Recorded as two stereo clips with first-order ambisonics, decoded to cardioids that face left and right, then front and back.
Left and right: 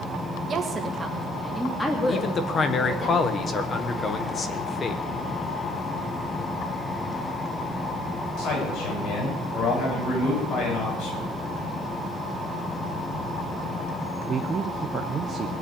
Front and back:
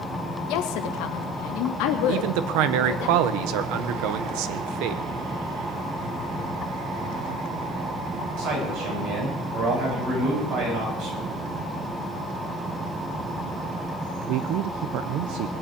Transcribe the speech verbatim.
Yes, said the Paladin, I would. Even the primary qualities are undergoing the same fate. Silence, young man, or I'll have you removed by an officer. We agreed to keep our own secret.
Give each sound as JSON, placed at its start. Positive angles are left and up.
{"t": 0.5, "sound": "a woman speaking", "azimuth_deg": -25, "distance_m": 1.6}
{"t": 2.1, "sound": "a man speaking", "azimuth_deg": 160, "distance_m": 1.2}
{"t": 8.4, "sound": "a man speaking", "azimuth_deg": 135, "distance_m": 9.0}
{"t": 14.3, "sound": "a man speaking", "azimuth_deg": -155, "distance_m": 0.6}